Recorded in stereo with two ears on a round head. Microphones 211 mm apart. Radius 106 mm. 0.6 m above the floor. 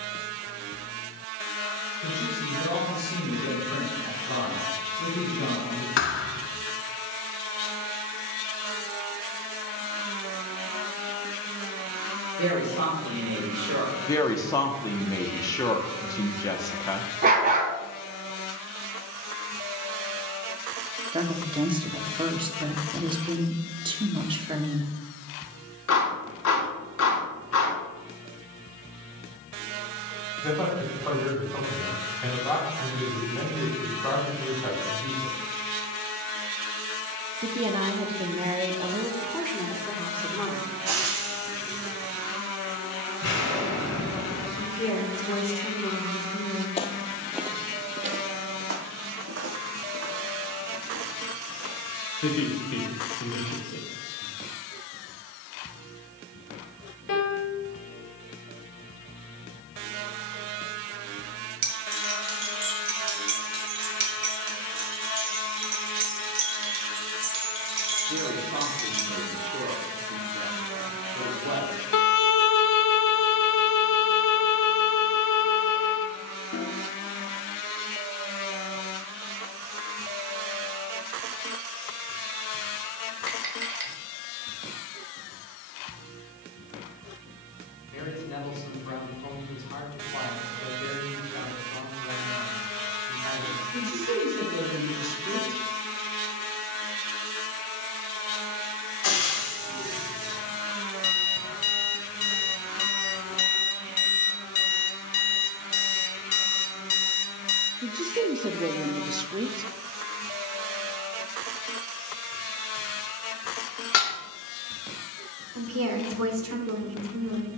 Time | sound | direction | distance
2.0 | a man speaking | 65° left (ahead or behind) | 3.5 m
6.0 | a thud | 55° left (ahead or behind) | 1.0 m
12.4 | a woman speaking | 70° right (ahead or behind) | 3 m
14.1 | a woman speaking | 15° left (ahead or behind) | 1.1 m
17.2 | a dog barking | 35° right (ahead or behind) | 1.4 m
21.1 | a woman speaking | 20° right (ahead or behind) | 1.1 m
25.9 | a clap | 70° left (ahead or behind) | 4.5 m
30.4 | a man speaking | 5° left (ahead or behind) | 3.5 m
37.4 | a woman speaking | 25° right (ahead or behind) | 0.9 m
39.2 | a woman speaking | 10° left (ahead or behind) | 1.7 m
40.9 | frying | 70° right (ahead or behind) | 5 m
43.2 | an explosion | 65° left (ahead or behind) | 4 m
44.6 | a woman speaking | 25° left (ahead or behind) | 1.8 m
46.8 | footsteps | 25° left (ahead or behind) | 0.6 m
52.2 | laughter | 55° left (ahead or behind) | 1.8 m
57.1 | a piano | 55° left (ahead or behind) | 2.5 m
61.6 | keys jangling | 55° right (ahead or behind) | 2 m
68.1 | a woman speaking | 50° right (ahead or behind) | 1.5 m
71.9 | a violin | 80° left | 0.6 m
76.5 | a snare drum | 60° left (ahead or behind) | 0.8 m
83.3 | tapping | 50° right (ahead or behind) | 1.6 m
87.9 | a man speaking | 65° left (ahead or behind) | 3 m
93.7 | a woman speaking | 70° right (ahead or behind) | 5 m
99.0 | frying | 75° left (ahead or behind) | 4 m
101.0 | an alarm clock | 60° left (ahead or behind) | 1.1 m
107.8 | a woman speaking | 20° right (ahead or behind) | 0.6 m
113.9 | dishes clattering | 70° left (ahead or behind) | 1.3 m
115.5 | a woman speaking | 65° right (ahead or behind) | 1.8 m